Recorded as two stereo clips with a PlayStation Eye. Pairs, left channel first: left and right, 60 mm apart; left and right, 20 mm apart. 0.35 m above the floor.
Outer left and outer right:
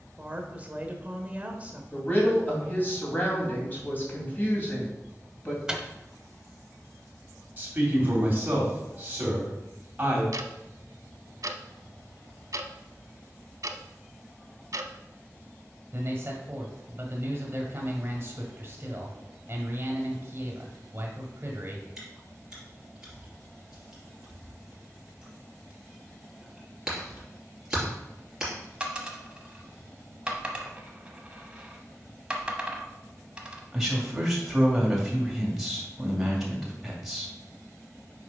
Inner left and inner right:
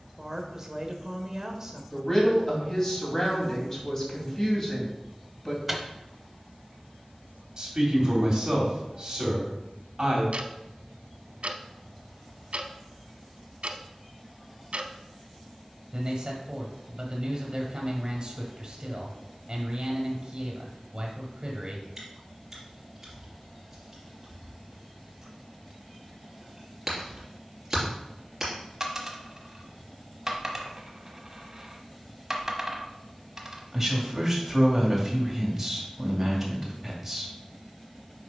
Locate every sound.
0.2 s a woman speaking: 25° right (ahead or behind), 1.2 m
1.9 s a woman speaking: 35° left (ahead or behind), 2 m
5.7 s a microwave: 10° right (ahead or behind), 0.9 m
7.6 s a man speaking: 25° right (ahead or behind), 2.5 m
10.3 s ticking: 70° right (ahead or behind), 0.6 m
15.9 s a man speaking: 35° right (ahead or behind), 1.5 m
22.0 s chewing: 10° right (ahead or behind), 3 m
28.8 s a dropped coin: 15° right (ahead or behind), 1.0 m
33.7 s a man speaking: 5° right (ahead or behind), 2 m